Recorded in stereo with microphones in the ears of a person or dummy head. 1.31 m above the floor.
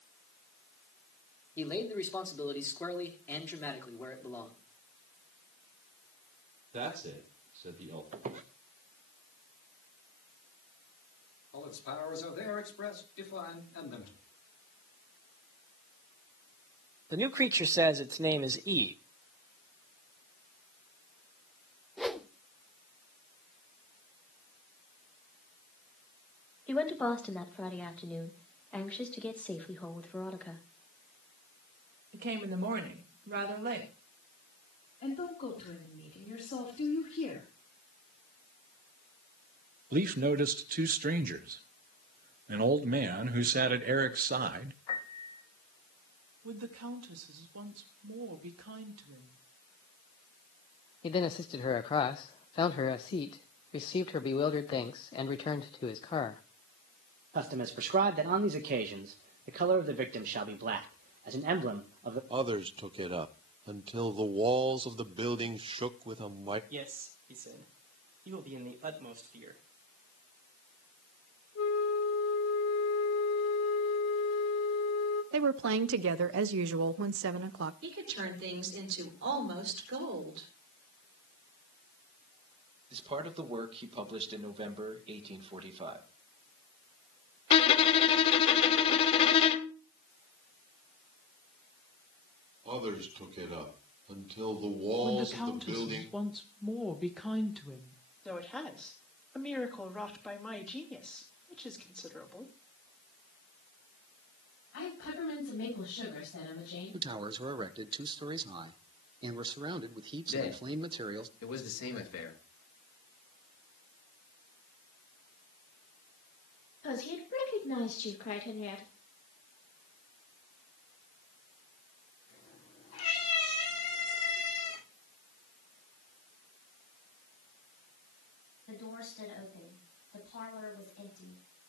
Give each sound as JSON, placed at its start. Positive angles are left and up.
{"t": 1.6, "sound": "a man speaking", "side_deg": 15, "distance_m": 2.5}
{"t": 6.7, "sound": "a man speaking", "side_deg": -45, "distance_m": 5.0}
{"t": 8.1, "sound": "a squeak", "side_deg": -35, "distance_m": 0.8}
{"t": 11.5, "sound": "a man speaking", "side_deg": 70, "distance_m": 4.0}
{"t": 17.1, "sound": "a man speaking", "side_deg": -15, "distance_m": 0.5}
{"t": 22.0, "sound": "a whoosh", "side_deg": 0, "distance_m": 0.7}
{"t": 26.7, "sound": "a woman speaking", "side_deg": 10, "distance_m": 1.8}
{"t": 32.1, "sound": "a woman speaking", "side_deg": -50, "distance_m": 2.0}
{"t": 35.0, "sound": "a woman speaking", "side_deg": 45, "distance_m": 3.0}
{"t": 39.9, "sound": "a man speaking", "side_deg": -40, "distance_m": 0.8}
{"t": 44.9, "sound": "a piano", "side_deg": 35, "distance_m": 1.1}
{"t": 46.4, "sound": "a woman speaking", "side_deg": -90, "distance_m": 1.8}
{"t": 51.0, "sound": "a man speaking", "side_deg": 30, "distance_m": 0.6}
{"t": 57.4, "sound": "a man speaking", "side_deg": -50, "distance_m": 0.9}
{"t": 62.3, "sound": "a man speaking", "side_deg": -25, "distance_m": 0.5}
{"t": 66.7, "sound": "a man speaking", "side_deg": -40, "distance_m": 1.4}
{"t": 71.5, "sound": "a flute", "side_deg": 80, "distance_m": 2.0}
{"t": 75.3, "sound": "a woman speaking", "side_deg": -65, "distance_m": 0.6}
{"t": 77.8, "sound": "a woman speaking", "side_deg": -65, "distance_m": 4.5}
{"t": 82.9, "sound": "a man speaking", "side_deg": -30, "distance_m": 1.6}
{"t": 87.5, "sound": "a violin", "side_deg": 30, "distance_m": 1.1}
{"t": 92.7, "sound": "a man speaking", "side_deg": -35, "distance_m": 4.0}
{"t": 95.0, "sound": "a woman speaking", "side_deg": 0, "distance_m": 1.4}
{"t": 98.2, "sound": "a woman speaking", "side_deg": 5, "distance_m": 2.5}
{"t": 104.7, "sound": "a woman speaking", "side_deg": 85, "distance_m": 9.0}
{"t": 106.9, "sound": "a man speaking", "side_deg": -25, "distance_m": 0.9}
{"t": 110.3, "sound": "a man speaking", "side_deg": 80, "distance_m": 2.5}
{"t": 116.8, "sound": "a woman speaking", "side_deg": 40, "distance_m": 1.9}
{"t": 122.3, "sound": "a cat meowing", "side_deg": 40, "distance_m": 7.0}
{"t": 128.7, "sound": "a woman speaking", "side_deg": 90, "distance_m": 8.0}